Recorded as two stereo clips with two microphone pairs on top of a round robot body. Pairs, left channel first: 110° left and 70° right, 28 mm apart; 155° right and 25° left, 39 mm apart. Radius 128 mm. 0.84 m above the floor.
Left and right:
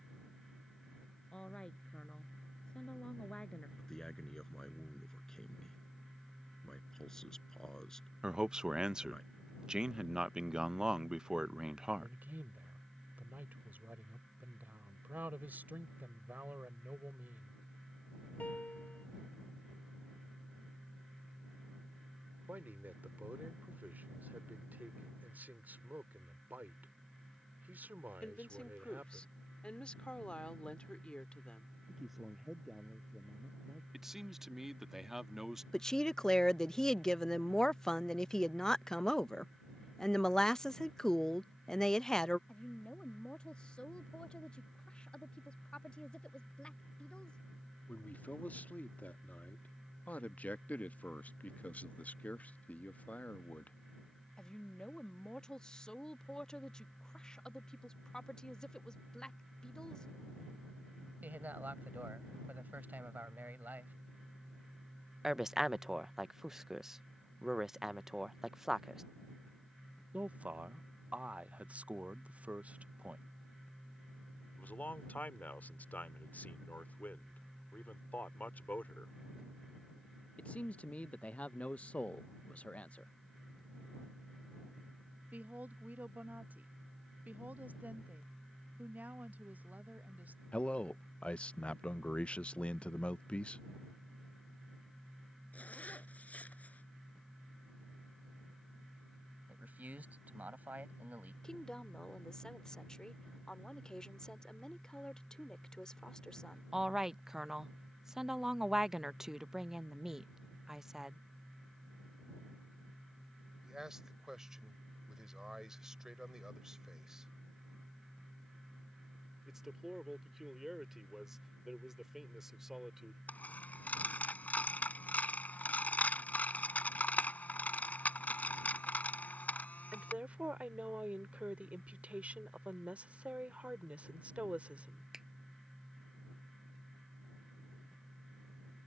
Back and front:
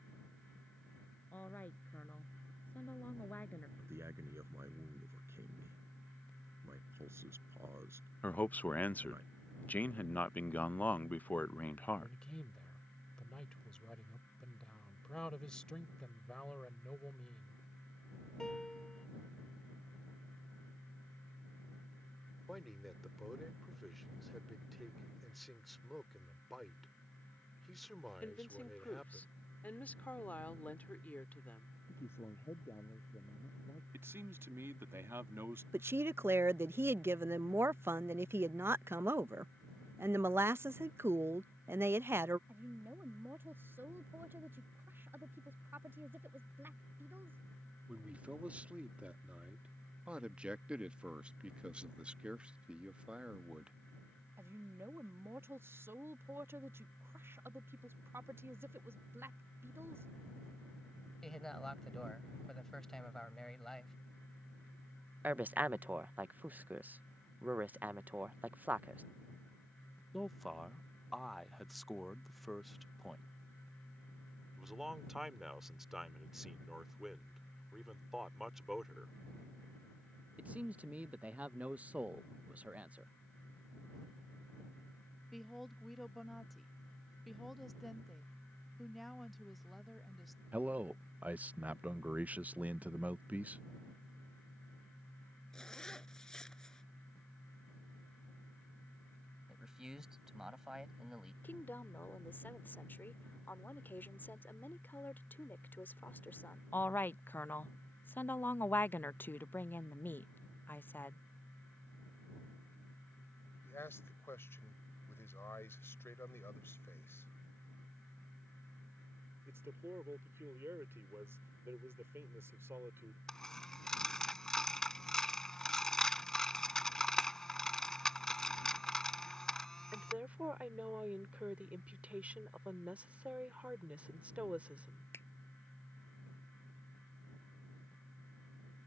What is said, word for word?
All right, Colonel. Send along a wagoner. But the agony of my wound overcame me. My pulses paused. Her hopes were answered. I... Jane had not been gone long before it rained hard. When he came there, the knight was riding up and down, proud of his strength and valor and noble mien. Finding that the boat and provisions had been taken and seeing smoke in the bight, he surmised Convincing what had proofs, happened. And Miss Carlyle lent her ear to them. He swung head downward for a moment. Like... It seems to me that they have no... But she declared that he had given them more fun than if he had not come over, and the molasses had cooled, and they had had her... Have you no immortal soul, Porter, that you crush other people's property as if it was black beetles? When we fell asleep that night, Maud objected at first because of the scarcity of firewood. Have you no immortal soul, Porter, that you crush other people's property as if it was black beetles? We had not locked the door for the first time of our married life. Urbis amator, like Fuscus. Ruris amator, like Flaccus. So far, I had scored the first point. It was a long time now since Diamond had seen North Wind, or even thought much about her. It seems to me that they have no soul, was her answer. Behold Guido Bonatti. Behold Asdente, who now unto his leather and his... Hello, I snapped ungraciously into the mouthpiece. They refused to modify it in the least. King Domnall in the seventh century, on one occasion, sent a many-colored tunic to his foster son. All right, Colonel. Send along a wagon or two to bring in the meat, I said. He asked the question with his eyes straight on the other's face. Its deplorable peculiarity was that it was the faintness of solitude. And therefore I know I incur the imputation of unnecessary hardness and stoicism.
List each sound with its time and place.
1.3 s a woman speaking: 165° left
3.8 s a man speaking: 35° left
8.2 s a man speaking: 135° right
11.9 s a man speaking: 80° right
18.4 s a piano: 130° left
22.5 s a man speaking: 65° right
28.2 s a woman speaking: 160° left
31.9 s a man speaking: 155° right
33.9 s a man speaking: 5° left
35.7 s a woman speaking: 45° left
42.5 s a woman speaking: 60° left
47.9 s a man speaking: 85° left
50.1 s a man speaking: 95° left
54.4 s a woman speaking: 45° left
61.2 s a man speaking: 70° right
65.2 s a woman speaking: straight ahead
70.1 s a man speaking: 75° right
74.6 s a man speaking: 110° left
80.4 s a man speaking: 85° left
85.3 s a woman speaking: 65° right
90.5 s a man speaking: 80° left
95.5 s a zipper: 135° left
99.5 s a man speaking: 50° right
101.4 s a woman speaking: 170° left
106.7 s a woman speaking: 150° right
113.6 s a man speaking: 145° right
119.5 s a man speaking: 5° left
123.3 s a dropped coin: 130° left
129.9 s a woman speaking: 30° right
135.1 s a finger snap: 140° right